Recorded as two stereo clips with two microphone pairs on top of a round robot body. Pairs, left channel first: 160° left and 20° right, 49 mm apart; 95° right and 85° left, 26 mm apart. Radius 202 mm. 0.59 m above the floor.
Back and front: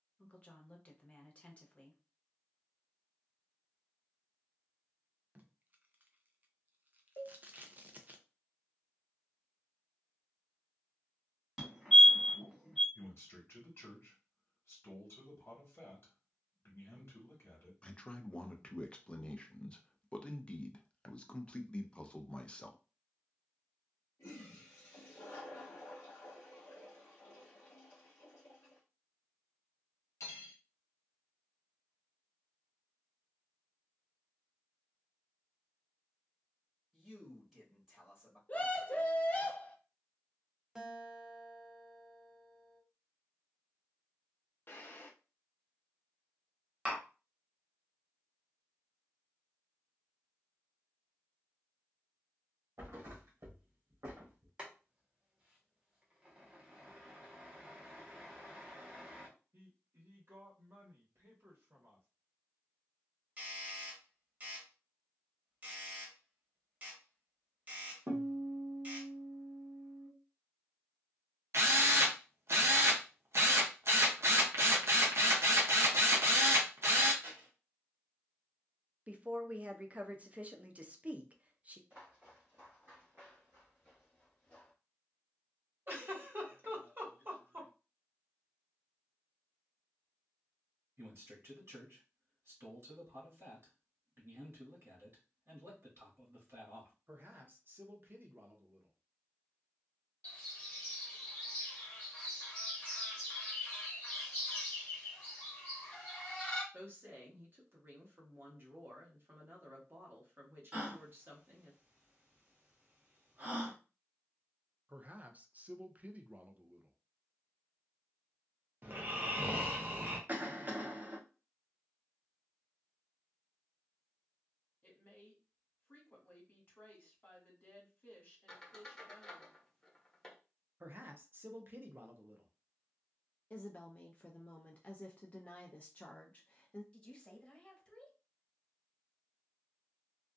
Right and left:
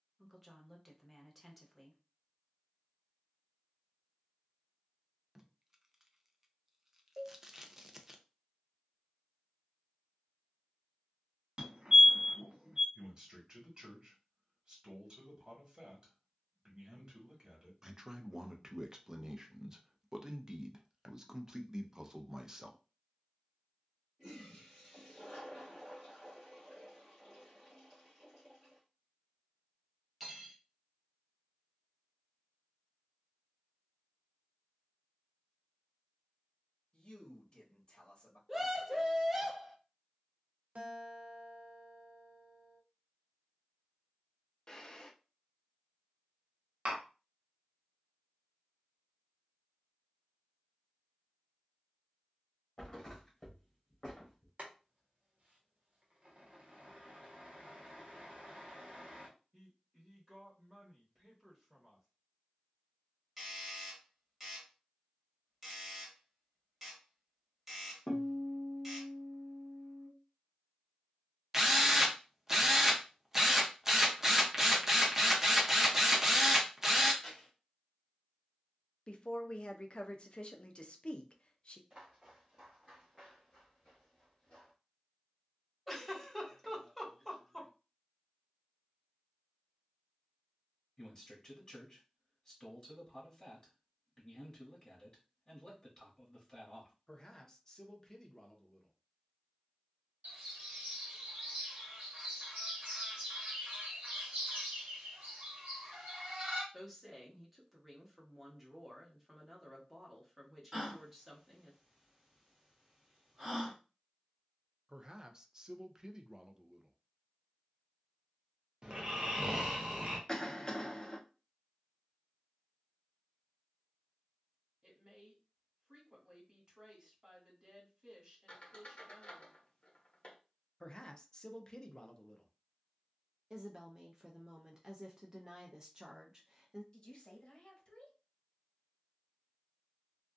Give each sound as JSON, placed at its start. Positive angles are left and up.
{"t": 0.2, "sound": "a woman speaking", "azimuth_deg": 170, "distance_m": 1.1}
{"t": 5.3, "sound": "tape being pulled", "azimuth_deg": 10, "distance_m": 0.6}
{"t": 7.2, "sound": "a cowbell", "azimuth_deg": 160, "distance_m": 1.1}
{"t": 11.6, "sound": "a fire alarm", "azimuth_deg": 80, "distance_m": 1.8}
{"t": 12.9, "sound": "a man speaking", "azimuth_deg": 130, "distance_m": 1.3}
{"t": 17.8, "sound": "a man speaking", "azimuth_deg": 135, "distance_m": 0.7}
{"t": 24.2, "sound": "a toilet flushing", "azimuth_deg": 155, "distance_m": 0.5}
{"t": 30.2, "sound": "cutlery clinking", "azimuth_deg": 165, "distance_m": 0.7}
{"t": 36.9, "sound": "a man speaking", "azimuth_deg": -110, "distance_m": 1.2}
{"t": 38.5, "sound": "a scream", "azimuth_deg": 155, "distance_m": 1.0}
{"t": 40.8, "sound": "a guitar", "azimuth_deg": 60, "distance_m": 0.7}
{"t": 44.7, "sound": "a drawer", "azimuth_deg": -165, "distance_m": 0.6}
{"t": 46.9, "sound": "tapping", "azimuth_deg": 45, "distance_m": 1.4}
{"t": 52.8, "sound": "a thud", "azimuth_deg": -35, "distance_m": 1.3}
{"t": 54.6, "sound": "boiling", "azimuth_deg": 50, "distance_m": 1.1}
{"t": 59.5, "sound": "a man speaking", "azimuth_deg": 5, "distance_m": 1.2}
{"t": 63.4, "sound": "a doorbell", "azimuth_deg": 5, "distance_m": 1.6}
{"t": 68.1, "sound": "a guitar", "azimuth_deg": -30, "distance_m": 1.2}
{"t": 71.5, "sound": "a drill", "azimuth_deg": 5, "distance_m": 0.6}
{"t": 77.2, "sound": "keys jangling", "azimuth_deg": -35, "distance_m": 1.4}
{"t": 79.1, "sound": "a woman speaking", "azimuth_deg": -80, "distance_m": 0.7}
{"t": 81.9, "sound": "footsteps", "azimuth_deg": 25, "distance_m": 1.4}
{"t": 85.9, "sound": "a giggle", "azimuth_deg": -15, "distance_m": 1.6}
{"t": 91.0, "sound": "a man speaking", "azimuth_deg": -40, "distance_m": 1.6}
{"t": 97.1, "sound": "a man speaking", "azimuth_deg": -45, "distance_m": 1.0}
{"t": 100.2, "sound": "a bird", "azimuth_deg": 100, "distance_m": 1.0}
{"t": 106.7, "sound": "a woman speaking", "azimuth_deg": -10, "distance_m": 1.3}
{"t": 110.7, "sound": "a gasp", "azimuth_deg": 30, "distance_m": 1.7}
{"t": 114.9, "sound": "a man speaking", "azimuth_deg": 25, "distance_m": 0.6}
{"t": 118.8, "sound": "snoring", "azimuth_deg": 25, "distance_m": 0.8}
{"t": 120.3, "sound": "a cough", "azimuth_deg": -60, "distance_m": 0.9}
{"t": 124.8, "sound": "a woman speaking", "azimuth_deg": 120, "distance_m": 1.6}
{"t": 128.5, "sound": "a squeak", "azimuth_deg": -130, "distance_m": 1.0}
{"t": 130.8, "sound": "a man speaking", "azimuth_deg": -55, "distance_m": 0.7}
{"t": 133.5, "sound": "a woman speaking", "azimuth_deg": 135, "distance_m": 0.6}
{"t": 136.9, "sound": "a woman speaking", "azimuth_deg": -145, "distance_m": 1.3}